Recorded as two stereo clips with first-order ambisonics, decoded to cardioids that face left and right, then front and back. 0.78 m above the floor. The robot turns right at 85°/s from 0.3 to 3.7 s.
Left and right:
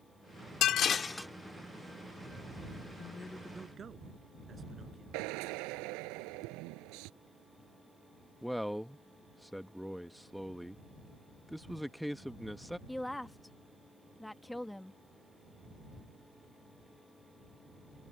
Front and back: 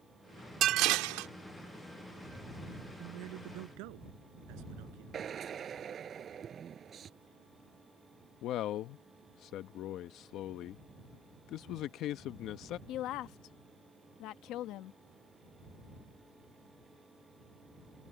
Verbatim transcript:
Where did the boat go? Asked Pinocchio. Well, said Roy slowly, this was a case of necessity. He laughed. That killed him.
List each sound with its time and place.
0.6 s dishes clattering: 130° left; by 1.3 s 175° right
3.0 s a man speaking: 140° left; by 5.0 s 160° right
5.1 s a drill: 115° right
8.4 s a man speaking: straight ahead
12.9 s a woman speaking: 5° left